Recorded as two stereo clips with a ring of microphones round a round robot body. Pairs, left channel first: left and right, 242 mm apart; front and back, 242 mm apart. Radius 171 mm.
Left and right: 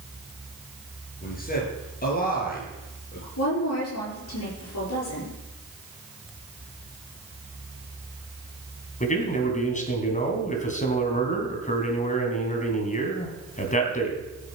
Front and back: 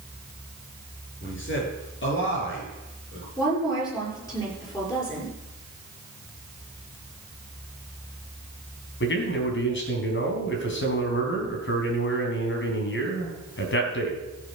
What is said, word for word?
When he said, alive. One more is wanted to make the full dozen. Again, it would be interesting to know if a similar murder occurred anywhere in the intervening year at that date.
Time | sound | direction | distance
1.2 | a man speaking | 35° left | 6 m
3.4 | a woman speaking | 75° left | 8.5 m
9.0 | a man speaking | 35° left | 3.5 m